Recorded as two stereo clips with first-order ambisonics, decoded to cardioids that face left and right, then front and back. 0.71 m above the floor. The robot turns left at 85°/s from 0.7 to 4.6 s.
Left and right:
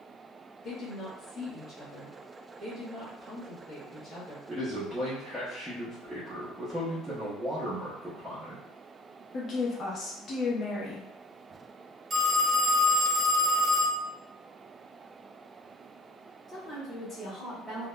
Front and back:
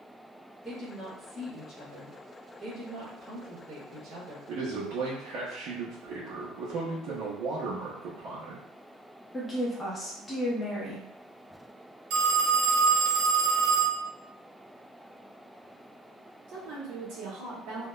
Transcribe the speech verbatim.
They did not see each other. They did not contemplate each other. It is a blank half-sheet of paper without even a watermark upon it. Forgive us, dear Mary. Sometimes we would see a hot balance.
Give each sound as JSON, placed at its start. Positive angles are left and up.
{"t": 0.6, "sound": "a woman speaking", "azimuth_deg": 115, "distance_m": 1.1}
{"t": 4.5, "sound": "a man speaking", "azimuth_deg": -160, "distance_m": 0.7}
{"t": 9.3, "sound": "a woman speaking", "azimuth_deg": 65, "distance_m": 0.5}
{"t": 12.1, "sound": "a phone ringing", "azimuth_deg": -160, "distance_m": 0.7}
{"t": 16.5, "sound": "a woman speaking", "azimuth_deg": 180, "distance_m": 0.9}